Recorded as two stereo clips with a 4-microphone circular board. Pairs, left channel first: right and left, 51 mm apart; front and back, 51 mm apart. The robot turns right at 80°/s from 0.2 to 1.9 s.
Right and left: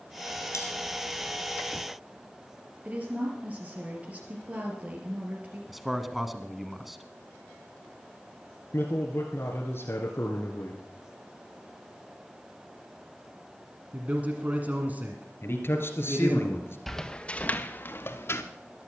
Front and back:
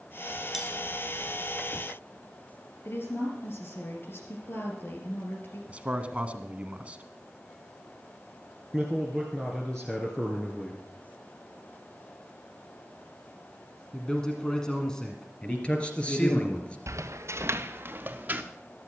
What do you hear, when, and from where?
0.5 s cutlery clinking: 95° right, 2.5 m; by 0.7 s 85° right, 2.5 m
2.9 s a woman speaking: 35° left, 3 m
5.7 s a man speaking: 175° left, 1.2 m
8.7 s a man speaking: 80° right, 2 m
13.9 s a man speaking: 70° left, 1.5 m
15.4 s a man speaking: 65° right, 3 m
16.9 s footsteps: 175° right, 1.2 m; by 18.4 s 120° right, 1.9 m